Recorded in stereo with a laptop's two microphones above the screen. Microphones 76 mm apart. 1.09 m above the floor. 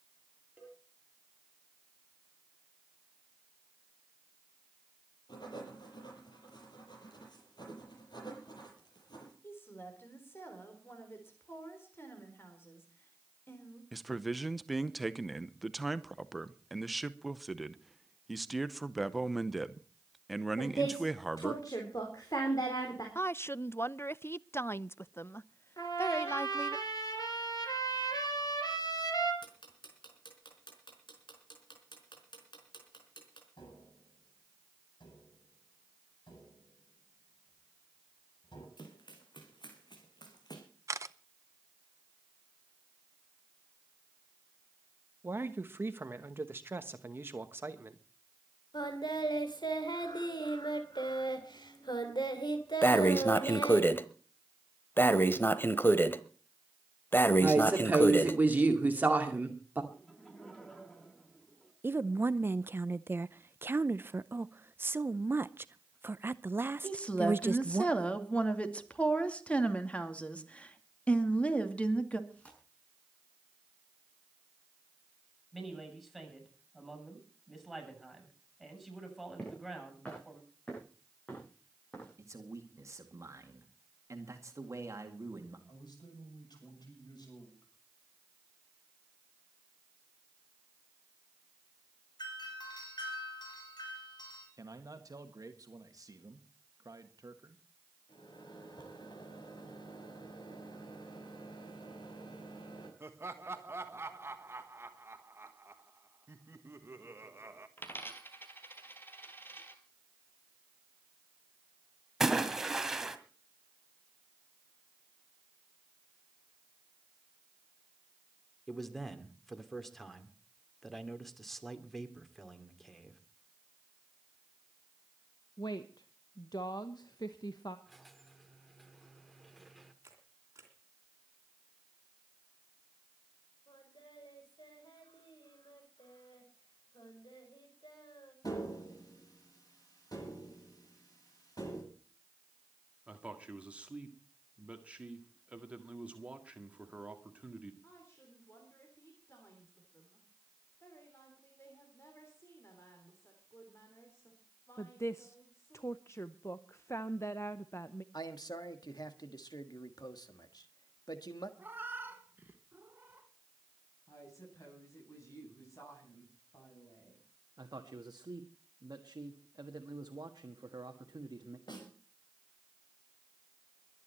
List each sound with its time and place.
0.6 s a cowbell: 15° right (ahead or behind), 6 m
5.3 s writing: 70° left (ahead or behind), 6.5 m
9.4 s a woman speaking: 30° left (ahead or behind), 4 m
13.9 s a man speaking: centre (ahead or behind), 0.7 m
20.6 s a woman speaking: 50° left (ahead or behind), 4 m
23.1 s a woman speaking: 30° left (ahead or behind), 0.5 m
25.8 s a trumpet: 55° left (ahead or behind), 3.5 m
29.4 s ticking: 85° left, 4.5 m
33.6 s tapping: 90° left, 7.5 m
38.8 s running footsteps: 75° left (ahead or behind), 4.5 m; by 40.6 s 60° left (ahead or behind), 3.5 m
40.9 s a camera shutter: 40° right (ahead or behind), 0.6 m
45.2 s a man speaking: 30° right (ahead or behind), 1.1 m
48.7 s singing: 75° left (ahead or behind), 2.5 m
52.8 s breathing: 25° left (ahead or behind), 1.1 m
57.4 s a woman speaking: 20° right (ahead or behind), 2 m
59.9 s laughter: 10° left (ahead or behind), 9 m
61.8 s a woman speaking: 30° right (ahead or behind), 0.6 m
66.8 s a woman speaking: 15° left (ahead or behind), 2.5 m
72.3 s tearing paper: 15° left (ahead or behind), 7 m
75.5 s a man speaking: centre (ahead or behind), 9 m
79.4 s footsteps: 20° left (ahead or behind), 7.5 m; by 82.1 s 15° left (ahead or behind), 11 m
82.2 s a man speaking: 40° right (ahead or behind), 2 m
85.7 s a man speaking: 65° left (ahead or behind), 7 m
92.2 s a doorbell: 70° left (ahead or behind), 6.5 m
94.6 s a man speaking: 50° right (ahead or behind), 1.7 m
98.1 s a microwave: 75° left (ahead or behind), 5 m
103.0 s laughter: 30° right (ahead or behind), 1.5 m
107.8 s a dropped coin: 30° left (ahead or behind), 1.4 m
112.2 s a splash: 5° right (ahead or behind), 1.9 m
118.7 s a man speaking: 5° left (ahead or behind), 2.5 m
125.6 s a woman speaking: 60° left (ahead or behind), 1.0 m
127.9 s a squeak: centre (ahead or behind), 1.2 m
130.0 s a camera shutter: 35° right (ahead or behind), 3 m
133.7 s singing: 70° left (ahead or behind), 4.5 m
138.4 s tapping: 55° left (ahead or behind), 9.5 m
143.1 s a man speaking: 15° right (ahead or behind), 1.8 m
147.8 s a woman speaking: 35° left (ahead or behind), 3 m
154.8 s a woman speaking: 40° left (ahead or behind), 0.6 m
158.1 s a man speaking: 60° left (ahead or behind), 1.5 m
161.6 s a cat meowing: 25° right (ahead or behind), 1.9 m
164.1 s a woman speaking: 45° left (ahead or behind), 8 m
167.6 s a man speaking: 60° right (ahead or behind), 1.4 m
171.7 s a snare drum: 75° left (ahead or behind), 6 m